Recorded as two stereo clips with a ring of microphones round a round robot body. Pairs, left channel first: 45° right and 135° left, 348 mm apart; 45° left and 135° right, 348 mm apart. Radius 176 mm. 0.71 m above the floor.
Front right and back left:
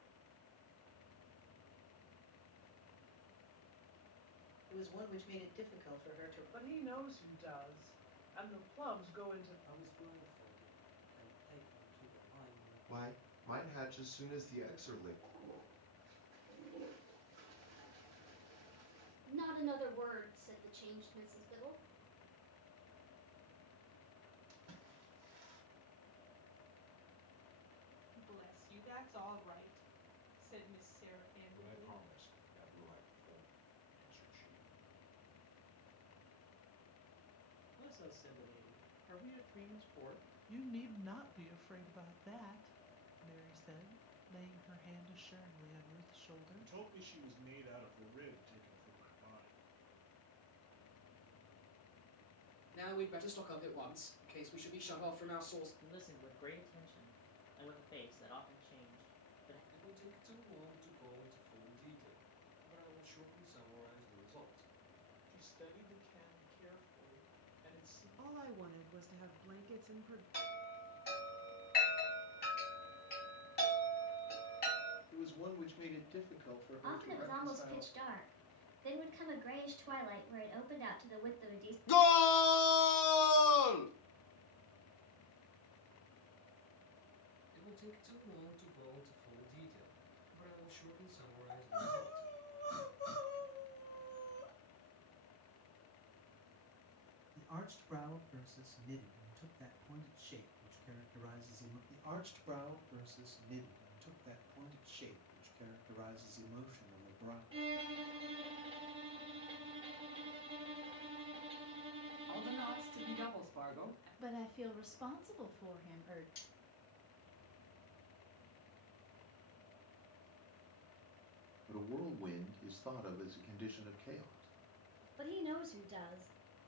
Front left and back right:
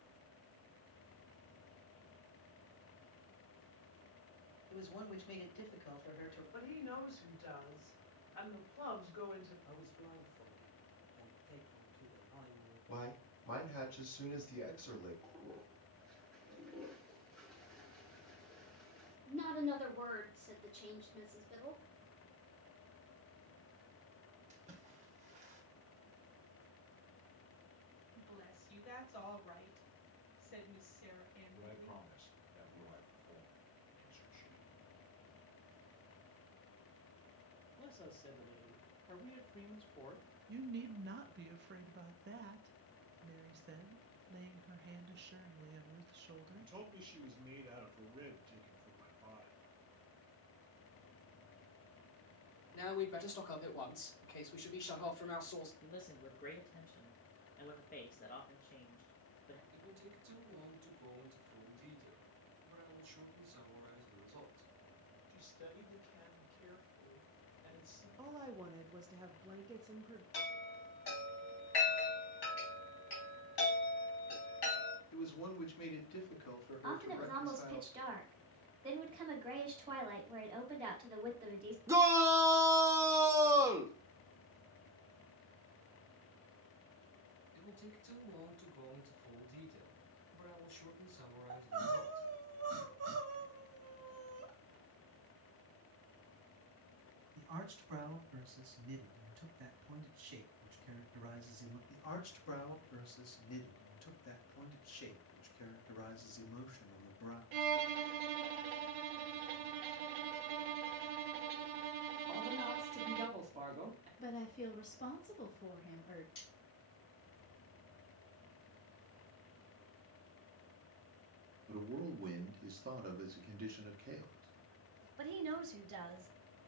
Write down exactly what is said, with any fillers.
It was one which made it difficult for her to... But he knows who does. And the plums go into... I was glad for you. And take them to the pine. My, mine hatch as soon as the eggs are laid. Not another word, said the changed Missus Biddle. Bless you, that's all right, said Miss Sarah candidly. But I promise that we'll have a full answer sheet. Bless us, said the lady. Are we at Freeman's Court? You need not be afraid about that, Mary said, laying her hand assuringly on Ruth's shoulder. You told me she was made out of a rib taken from my body. Now we'd better stock up at once, in case we should be shut off from our source. He listened with great attention, and with a face that often changed. But it will take too long to go into full detail, but I will shortly summarize the results. She studied the cannon carefully, and it seemed... All I wanted was to have blankets and... Per it was one which made it difficult for her Often to reconcile... Often it was almost pitch dark. Then would come a grayish twilight where it opened out to the width of a decent... GOAL! It will take too long to go into full detail, but I will shortly summarize the results. The arched brow of Ursus knitted and took that pointed shape which characterizes emo The arched brow of Ursus knitted and took that pointed shape which characterizes emotion on the brow. All the knots to be doubles, Fargo. But I feel responsible for him, er... But a whirlwind is thought of as a condition of chaos. But he knows who does.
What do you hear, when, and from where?
4.7 s a man speaking: 20° left, 2.5 m
6.5 s a woman speaking: 40° left, 2.5 m
9.7 s a man speaking: straight ahead, 2 m
12.9 s a man speaking: 5° left, 3 m
15.2 s a toilet flushing: 135° left, 0.9 m
19.3 s a woman speaking: 130° left, 1.7 m
24.5 s a splash: 155° left, 1.3 m
28.1 s a woman speaking: 25° left, 2.5 m
31.5 s a man speaking: straight ahead, 3 m
37.8 s a man speaking: 15° right, 1.1 m
40.5 s a woman speaking: 135° right, 0.6 m
46.6 s a man speaking: 160° left, 1.1 m
52.7 s a man speaking: 10° left, 2.5 m
55.8 s a man speaking: 15° left, 0.7 m
59.7 s a man speaking: 135° right, 1.5 m
65.3 s a woman speaking: 40° left, 2.5 m
68.2 s a woman speaking: 150° left, 0.6 m
70.3 s a chime: 20° left, 2.5 m
75.1 s a man speaking: 25° left, 1.4 m
76.8 s a woman speaking: 150° left, 1.7 m
81.9 s a shout: 55° right, 0.7 m
87.5 s a man speaking: 10° left, 3.5 m
91.5 s crying: 100° right, 1.0 m
97.3 s a man speaking: 145° right, 1.7 m
101.9 s a man speaking: 65° left, 1.2 m
107.5 s a violin: 150° right, 0.5 m
112.3 s a man speaking: 160° left, 1.3 m
114.2 s a woman speaking: 50° left, 0.9 m
116.3 s cutlery clinking: 10° left, 2.5 m
121.7 s a man speaking: 145° right, 1.0 m
125.2 s a woman speaking: 155° right, 0.8 m